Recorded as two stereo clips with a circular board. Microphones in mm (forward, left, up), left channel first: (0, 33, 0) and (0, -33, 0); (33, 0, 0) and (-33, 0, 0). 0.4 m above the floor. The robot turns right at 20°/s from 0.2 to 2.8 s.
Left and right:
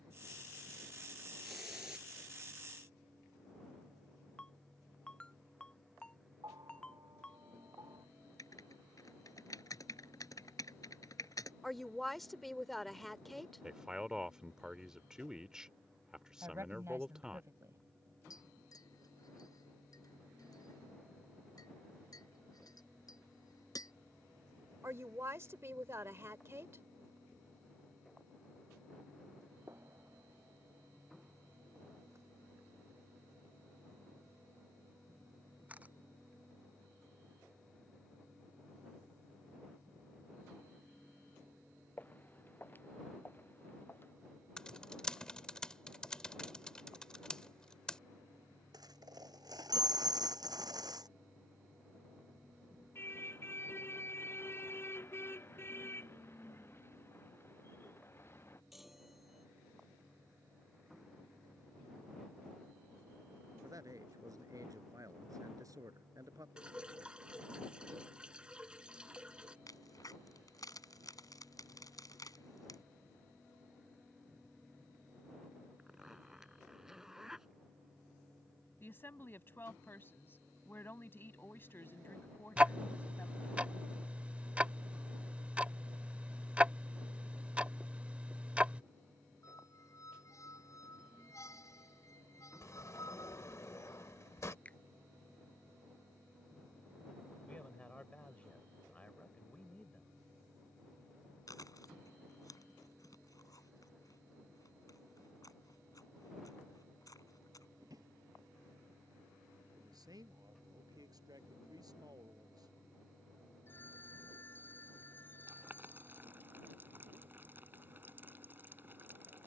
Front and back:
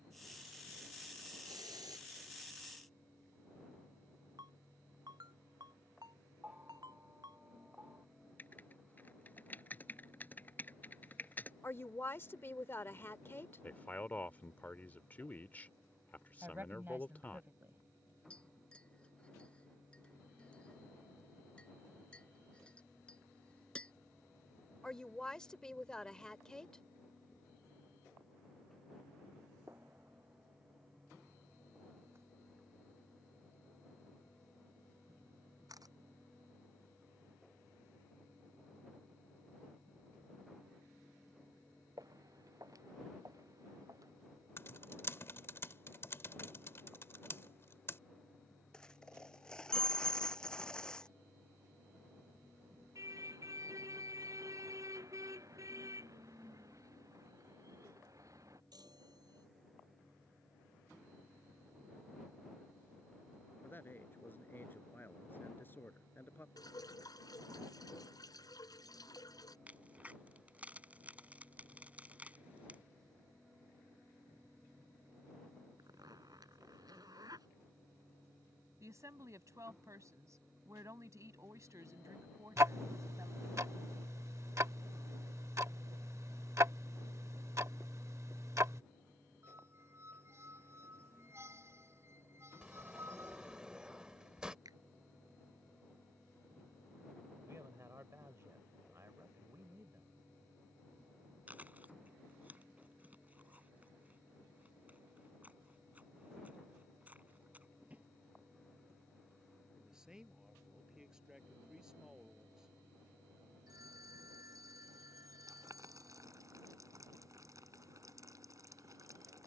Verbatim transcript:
Are you wise to be without a hat, Kate? They filed off in parties of two each after some interval of time. Perfectly. Are you wise to be without a hat, Kate? That age was an age of violence and disorder and a puppy. The assembly of twelve persons, were it only to eat oysters and drink porter, was a felony. Baths yet. I reckon we need them. In the same envelope, he extracted three smaller ones.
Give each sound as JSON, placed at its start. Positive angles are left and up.
{"t": 1.4, "sound": "a hiss", "azimuth_deg": -175}
{"t": 4.4, "sound": "a ringtone", "azimuth_deg": 165}
{"t": 6.4, "sound": "a bell", "azimuth_deg": -115}
{"t": 8.4, "sound": "writing", "azimuth_deg": 65}
{"t": 11.6, "sound": "a woman speaking", "azimuth_deg": 5}
{"t": 13.6, "sound": "a man speaking", "azimuth_deg": -20}
{"t": 16.4, "sound": "a woman speaking", "azimuth_deg": -125}
{"t": 18.3, "sound": "tapping", "azimuth_deg": 75}
{"t": 24.8, "sound": "a woman speaking", "azimuth_deg": -75}
{"t": 29.7, "sound": "a gunshot", "azimuth_deg": -130}
{"t": 35.7, "sound": "a camera shutter", "azimuth_deg": -155}
{"t": 42.0, "sound": "footsteps", "azimuth_deg": 155}
{"t": 44.6, "sound": "typing on a keyboard", "azimuth_deg": 20}
{"t": 48.7, "sound": "a dropped coin", "azimuth_deg": -80}
{"t": 53.0, "sound": "a car horn", "azimuth_deg": 145}
{"t": 58.7, "sound": "a chime", "azimuth_deg": -175}
{"t": 63.6, "sound": "a man speaking", "azimuth_deg": -60}
{"t": 66.6, "sound": "dripping", "azimuth_deg": -15}
{"t": 69.7, "sound": "a crack", "azimuth_deg": 110}
{"t": 75.8, "sound": "a zipper", "azimuth_deg": -170}
{"t": 78.8, "sound": "a woman speaking", "azimuth_deg": 145}
{"t": 82.6, "sound": "ticking", "azimuth_deg": -155}
{"t": 89.4, "sound": "a squeak", "azimuth_deg": 130}
{"t": 92.6, "sound": "a sliding door", "azimuth_deg": 105}
{"t": 94.7, "sound": "a finger snap", "azimuth_deg": 160}
{"t": 97.4, "sound": "a man speaking", "azimuth_deg": 155}
{"t": 101.5, "sound": "chewing", "azimuth_deg": 115}
{"t": 107.8, "sound": "a drawer", "azimuth_deg": -115}
{"t": 109.8, "sound": "a man speaking", "azimuth_deg": -100}
{"t": 113.7, "sound": "a phone ringing", "azimuth_deg": 150}
{"t": 115.5, "sound": "boiling", "azimuth_deg": -145}